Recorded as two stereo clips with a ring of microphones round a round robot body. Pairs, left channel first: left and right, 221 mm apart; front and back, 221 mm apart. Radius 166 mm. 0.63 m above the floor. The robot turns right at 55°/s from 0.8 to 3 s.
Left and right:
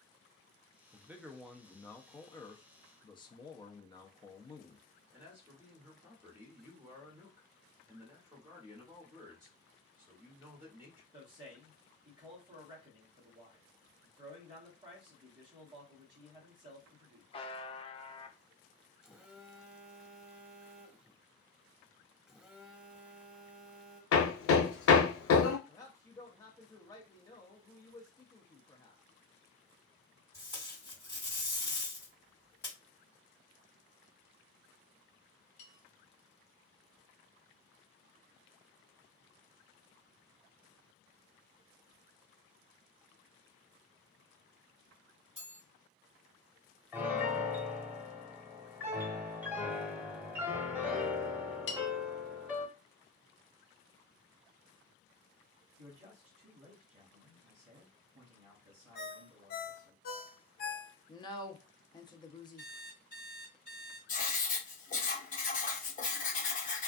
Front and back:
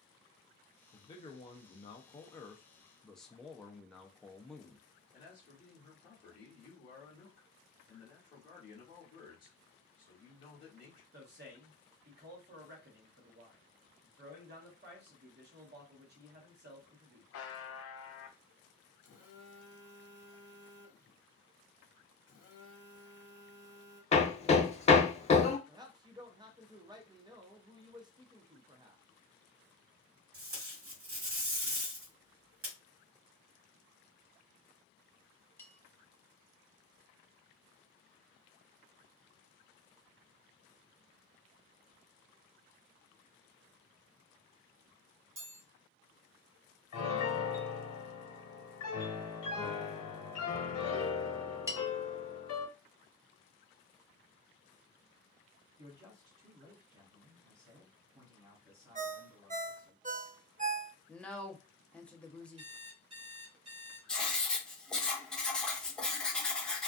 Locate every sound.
0.9 s a man speaking: 30° right, 0.5 m; by 4.8 s 85° left, 0.5 m
5.1 s a man speaking: 25° right, 1.1 m
11.1 s a man speaking: 155° right, 1.0 m
17.3 s a buzzer: 20° left, 0.6 m
19.0 s a phone buzzing: 5° right, 1.0 m
24.1 s hammering: 65° left, 0.7 m
25.7 s a man speaking: 140° left, 0.6 m
30.3 s tape being pulled: 170° left, 1.7 m
35.6 s a bell: 80° left, 0.8 m
45.4 s a chime: 170° right, 1.4 m
46.9 s a piano: 10° right, 0.9 m
51.7 s a bell: 105° left, 0.9 m
55.8 s a man speaking: 115° right, 1.5 m
59.0 s a ringtone: 125° left, 0.5 m
61.1 s a woman speaking: 75° left, 0.6 m
62.6 s an alarm clock: 165° right, 1.3 m
64.1 s writing: 85° left, 0.9 m